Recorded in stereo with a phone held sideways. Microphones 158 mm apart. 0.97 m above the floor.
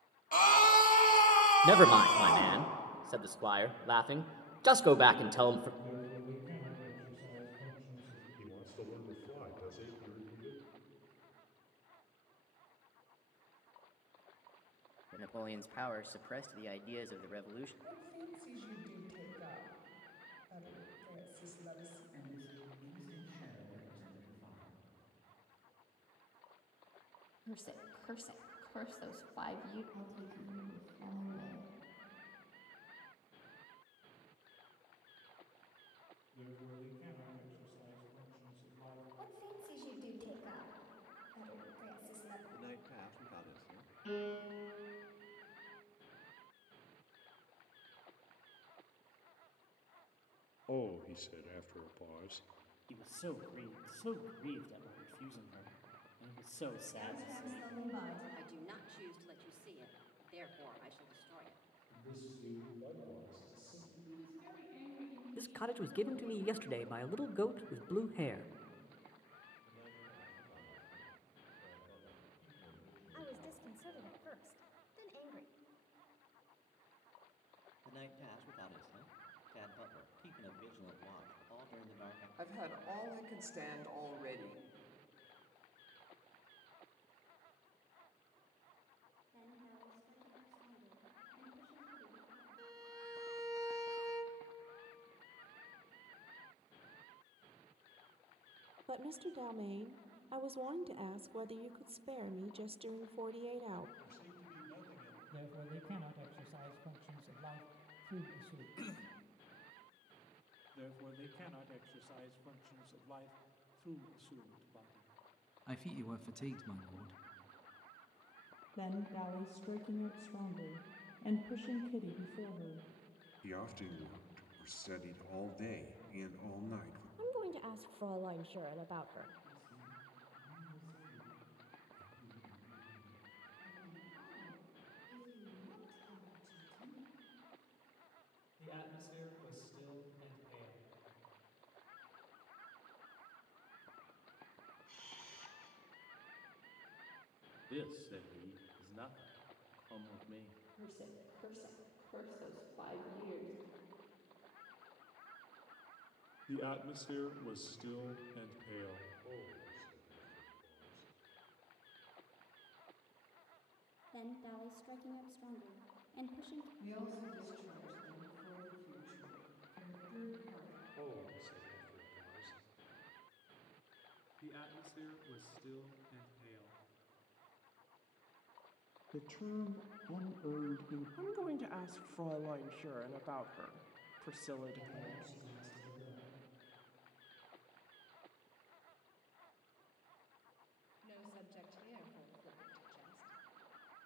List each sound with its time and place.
0.3 s a scream: 60° left (ahead or behind), 1.7 m; by 2.6 s 50° left (ahead or behind), 2.5 m
1.6 s a man speaking: 25° right (ahead or behind), 0.6 m
5.8 s a man speaking: 35° right (ahead or behind), 3.5 m
8.4 s a man speaking: 70° left (ahead or behind), 4 m
15.1 s a man speaking: 10° left (ahead or behind), 0.6 m
17.8 s a woman speaking: 30° right (ahead or behind), 5 m
22.1 s a man speaking: 10° left (ahead or behind), 8 m
27.5 s a woman speaking: 35° left (ahead or behind), 1.4 m
29.9 s a woman speaking: 50° right (ahead or behind), 7 m
36.3 s a man speaking: 35° left (ahead or behind), 7 m
39.2 s a woman speaking: 25° left (ahead or behind), 5.5 m
42.5 s a man speaking: 75° left (ahead or behind), 1.1 m
44.0 s a piano: 45° left (ahead or behind), 8.5 m
50.7 s a man speaking: 60° left (ahead or behind), 0.6 m
52.9 s a man speaking: 45° left (ahead or behind), 1.4 m
56.9 s a woman speaking: 15° right (ahead or behind), 6.5 m
58.4 s a woman speaking: 10° right (ahead or behind), 2 m
61.9 s a man speaking: 55° left (ahead or behind), 4 m
64.1 s a woman speaking: 10° left (ahead or behind), 8 m
65.4 s a man speaking: 10° left (ahead or behind), 0.6 m
69.7 s a man speaking: 45° left (ahead or behind), 3.5 m
73.1 s a woman speaking: 15° left (ahead or behind), 0.8 m
77.8 s a man speaking: 50° left (ahead or behind), 1.2 m
82.4 s a woman speaking: 15° right (ahead or behind), 1.7 m
89.3 s a woman speaking: 20° right (ahead or behind), 2.5 m
92.6 s a violin: 25° right (ahead or behind), 1.0 m
98.9 s a woman speaking: 35° right (ahead or behind), 0.6 m
104.0 s a man speaking: 85° left, 3.5 m
105.3 s a man speaking: 35° right (ahead or behind), 1.0 m
108.8 s throat clearing: 25° left (ahead or behind), 0.5 m
110.7 s a man speaking: centre (ahead or behind), 1.2 m
115.7 s a man speaking: 5° left (ahead or behind), 0.9 m
118.8 s a woman speaking: 40° left (ahead or behind), 1.1 m
123.4 s a man speaking: 70° left (ahead or behind), 1.3 m
127.2 s a woman speaking: 35° right (ahead or behind), 0.6 m
129.4 s a man speaking: 70° left (ahead or behind), 4 m
133.6 s a woman speaking: 15° right (ahead or behind), 7 m
138.6 s a man speaking: 35° left (ahead or behind), 5 m
144.9 s a camera shutter: 70° left (ahead or behind), 4 m
147.7 s a man speaking: 10° right (ahead or behind), 1.0 m
150.8 s a woman speaking: 40° left (ahead or behind), 2.5 m
156.5 s a man speaking: 30° left (ahead or behind), 1.3 m
159.2 s a man speaking: 20° right (ahead or behind), 3 m
164.1 s a woman speaking: 35° left (ahead or behind), 2 m
166.8 s a woman speaking: 45° left (ahead or behind), 8.5 m
171.0 s a man speaking: 5° right (ahead or behind), 3.5 m
174.4 s a man speaking: 30° left (ahead or behind), 1.7 m
179.1 s a man speaking: 55° left (ahead or behind), 1.1 m
181.2 s a woman speaking: 5° right (ahead or behind), 0.8 m
184.7 s a man speaking: 40° right (ahead or behind), 9.5 m
191.0 s a woman speaking: 60° left (ahead or behind), 3 m